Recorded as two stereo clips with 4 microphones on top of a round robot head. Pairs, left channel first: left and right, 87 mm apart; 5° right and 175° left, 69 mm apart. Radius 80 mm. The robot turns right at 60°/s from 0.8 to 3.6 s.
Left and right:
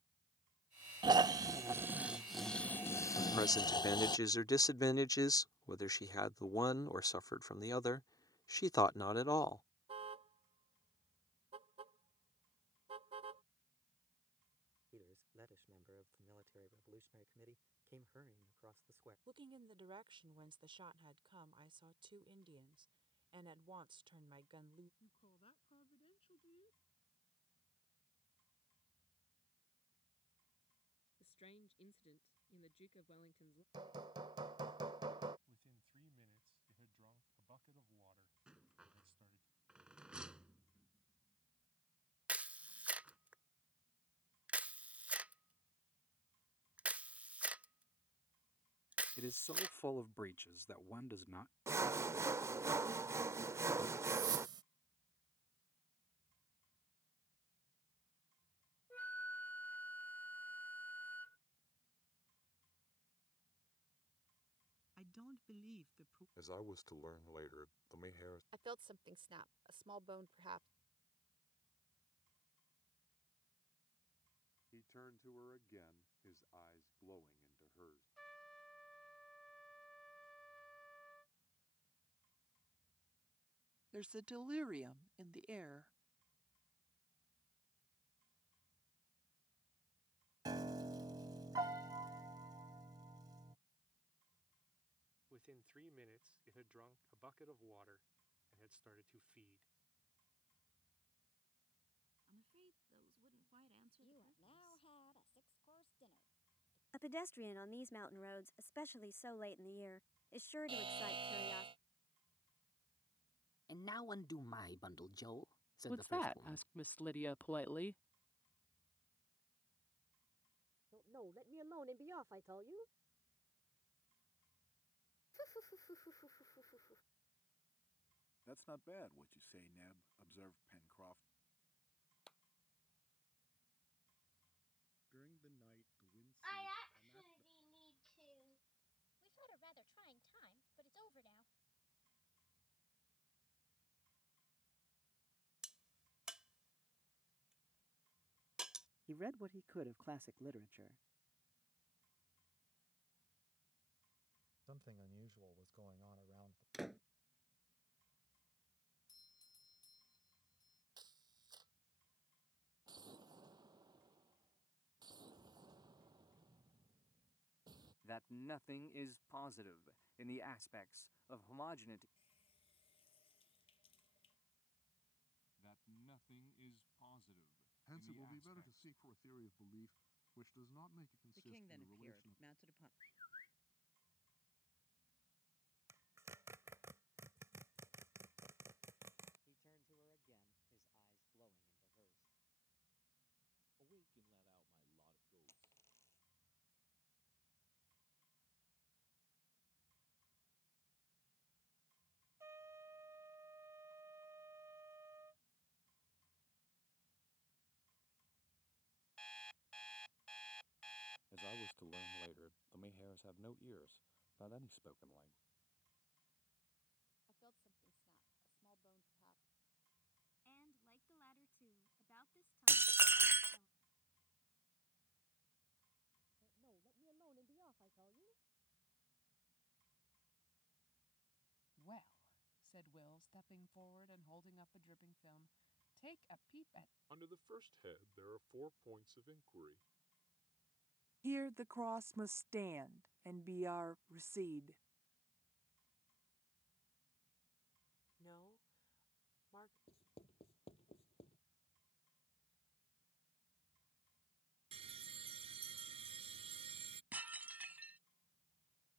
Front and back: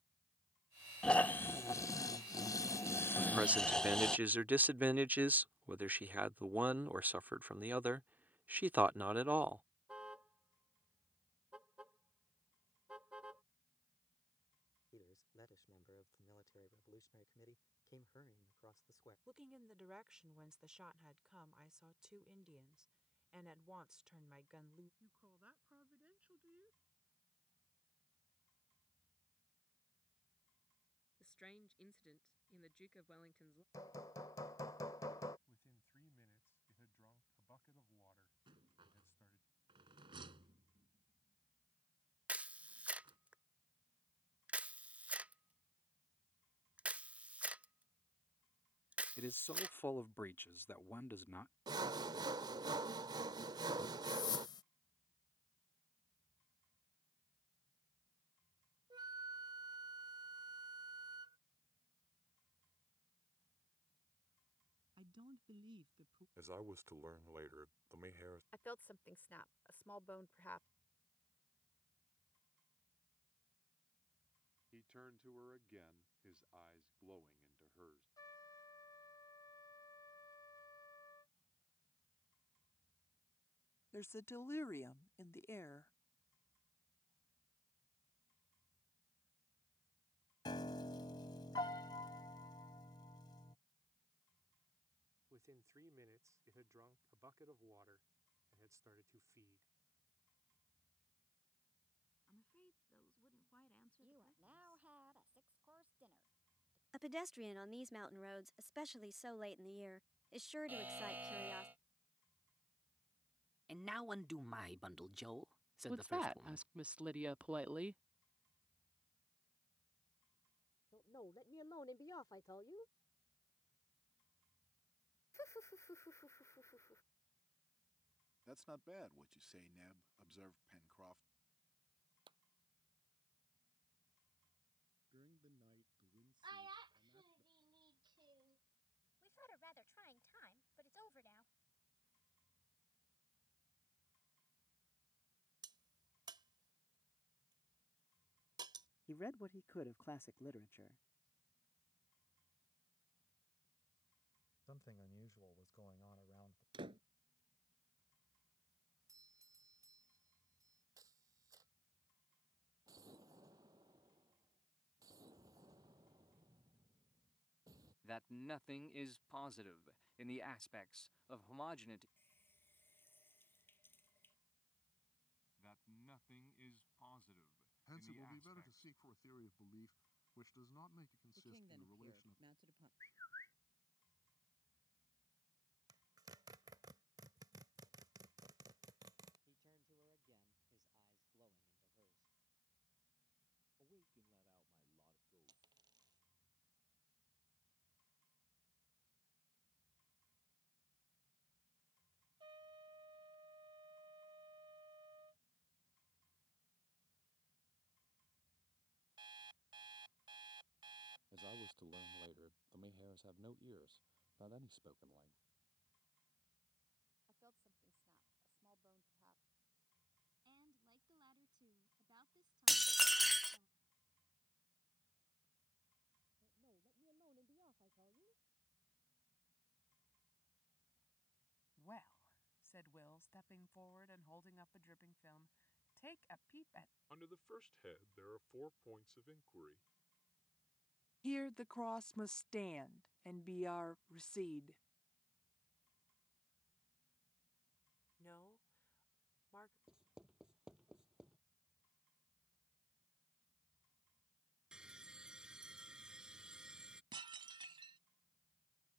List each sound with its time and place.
1.0 s snoring: 80° right; by 4.2 s 75° left
3.2 s a man speaking: 90° left; by 9.6 s 120° left
9.9 s a car horn: 105° right
14.9 s a man speaking: 30° right
19.3 s a woman speaking: 100° right
25.0 s a woman speaking: 105° left
31.2 s a woman speaking: 75° left
33.7 s hammering: 50° right
35.5 s a man speaking: 65° right
38.5 s a rattle: 170° right
42.3 s a camera shutter: 140° right
49.2 s a man speaking: 40° left
51.7 s sawing: 150° right
54.0 s a whoosh: 40° right
58.9 s a flute: 165° left
65.0 s a man speaking: 175° right
66.4 s a man speaking: 130° left
68.5 s a woman speaking: 70° right
74.7 s a man speaking: 110° left
78.2 s a trumpet: 5° left
83.9 s a woman speaking: 20° right
90.5 s a piano: 35° right
95.3 s a man speaking: 160° right
102.3 s a woman speaking: 80° right
104.0 s a woman speaking: 105° left
106.9 s a woman speaking: 95° left
110.7 s a buzzer: 110° right
113.7 s a man speaking: 90° left
115.9 s a woman speaking: 130° left
120.9 s a woman speaking: 30° right
125.3 s laughter: 40° left
128.5 s a man speaking: 105° left
132.3 s a clap: 170° left
135.1 s a man speaking: 170° left
136.4 s a child speaking: 175° left
139.2 s a woman speaking: 50° left
145.6 s a crack: 170° right
149.1 s a man speaking: 35° right
154.7 s a man speaking: 45° right
156.7 s a door slam: straight behind
159.1 s a doorbell: 135° left
161.0 s a camera shutter: 130° right
162.9 s an explosion: 135° right
168.0 s a man speaking: 70° left
172.2 s a running tap: 60° left
175.6 s a man speaking: 70° left
177.9 s a man speaking: 35° left
181.4 s a woman speaking: 170° left
183.0 s a bird: 45° left
185.9 s a zipper: 150° right
189.5 s a man speaking: 145° left
193.8 s a man speaking: 115° right
195.5 s a dropped coin: 150° left
202.4 s a trumpet: 150° right
209.2 s an alarm clock: 170° left
211.3 s a man speaking: 160° left
217.3 s a woman speaking: 130° left
220.4 s a woman speaking: 160° left
222.7 s dishes clattering: 90° right
226.4 s a woman speaking: 145° right
231.8 s a woman speaking: 55° left
237.1 s a man speaking: 85° right
241.2 s a woman speaking: 70° right
248.2 s a woman speaking: 50° left
249.9 s writing: 95° left
254.7 s a bell: 100° right
257.1 s dishes clattering: 160° right